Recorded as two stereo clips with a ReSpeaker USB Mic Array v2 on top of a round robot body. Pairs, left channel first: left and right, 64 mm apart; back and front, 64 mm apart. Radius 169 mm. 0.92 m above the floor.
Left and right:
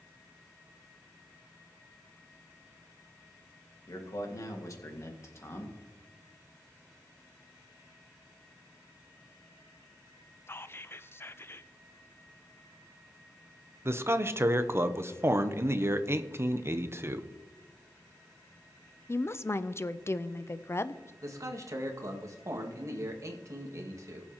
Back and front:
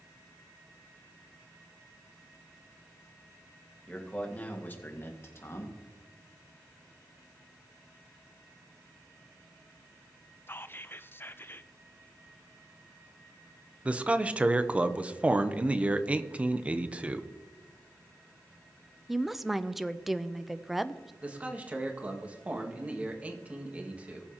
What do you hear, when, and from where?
3.9 s a man speaking: 105° left, 1.9 m; by 5.8 s 140° left, 1.9 m
10.5 s whispering: 130° left, 0.7 m
13.8 s a man speaking: 65° right, 0.9 m
19.1 s a woman speaking: 85° left, 0.6 m
21.2 s a man speaking: 65° right, 1.7 m